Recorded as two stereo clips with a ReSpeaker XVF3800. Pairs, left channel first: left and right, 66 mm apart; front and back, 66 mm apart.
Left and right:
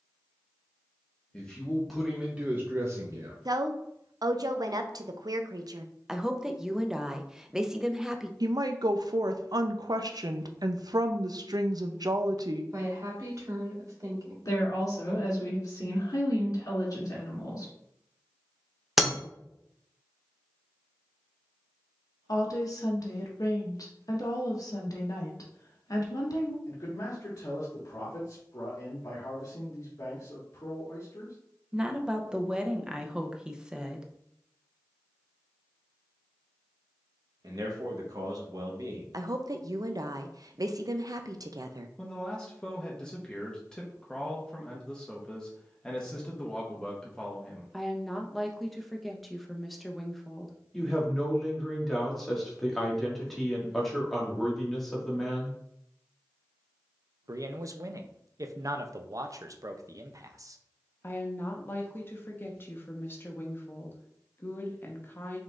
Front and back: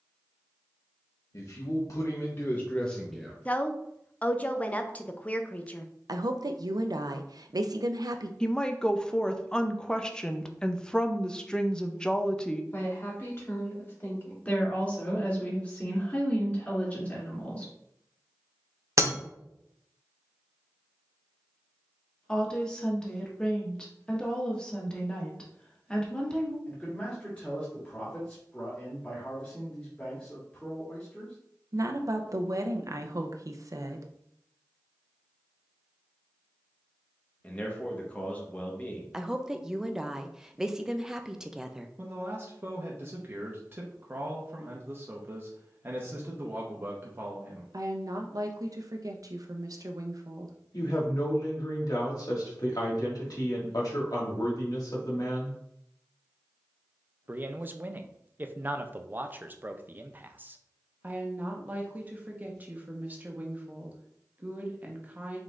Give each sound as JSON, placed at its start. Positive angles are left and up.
{"t": 1.3, "sound": "a man speaking", "azimuth_deg": 15, "distance_m": 1.1}
{"t": 3.5, "sound": "a woman speaking", "azimuth_deg": -70, "distance_m": 0.5}
{"t": 6.1, "sound": "a woman speaking", "azimuth_deg": -170, "distance_m": 0.5}
{"t": 8.4, "sound": "a woman speaking", "azimuth_deg": -80, "distance_m": 0.5}
{"t": 12.7, "sound": "a woman speaking", "azimuth_deg": -55, "distance_m": 1.9}
{"t": 14.4, "sound": "a woman speaking", "azimuth_deg": 65, "distance_m": 2.5}
{"t": 19.0, "sound": "breaking glass", "azimuth_deg": -175, "distance_m": 0.8}
{"t": 22.3, "sound": "a woman speaking", "azimuth_deg": 75, "distance_m": 1.1}
{"t": 26.7, "sound": "a man speaking", "azimuth_deg": 70, "distance_m": 1.5}
{"t": 31.7, "sound": "a woman speaking", "azimuth_deg": -165, "distance_m": 0.6}
{"t": 37.4, "sound": "a man speaking", "azimuth_deg": -70, "distance_m": 1.2}
{"t": 39.1, "sound": "a woman speaking", "azimuth_deg": -100, "distance_m": 0.5}
{"t": 42.0, "sound": "a man speaking", "azimuth_deg": 160, "distance_m": 0.8}
{"t": 47.7, "sound": "a woman speaking", "azimuth_deg": 180, "distance_m": 0.7}
{"t": 50.7, "sound": "a woman speaking", "azimuth_deg": 5, "distance_m": 1.7}
{"t": 57.3, "sound": "a man speaking", "azimuth_deg": -120, "distance_m": 0.5}
{"t": 61.0, "sound": "a woman speaking", "azimuth_deg": 130, "distance_m": 0.9}